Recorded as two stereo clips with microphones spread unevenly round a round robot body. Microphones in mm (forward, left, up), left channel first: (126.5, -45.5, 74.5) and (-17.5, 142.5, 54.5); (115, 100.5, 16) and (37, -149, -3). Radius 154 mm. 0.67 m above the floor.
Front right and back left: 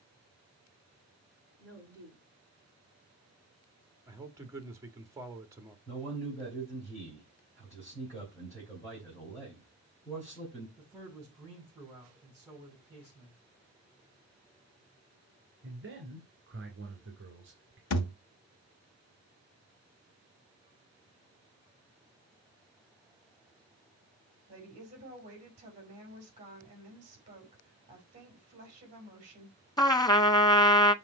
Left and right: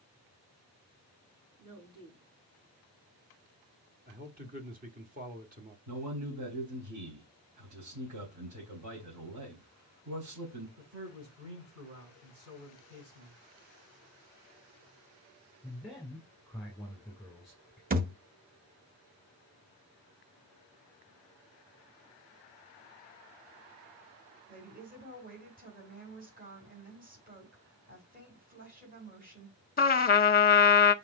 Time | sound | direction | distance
1.5 | a woman speaking | 150° right | 6.5 m
4.1 | a man speaking | 160° right | 1.7 m
5.9 | a man speaking | 135° right | 4 m
10.8 | a man speaking | 155° right | 6 m
15.6 | a man speaking | 165° left | 2.5 m
17.9 | a thud | 50° right | 1.1 m
24.5 | a woman speaking | 170° right | 6 m
29.8 | a trumpet | 20° left | 1.0 m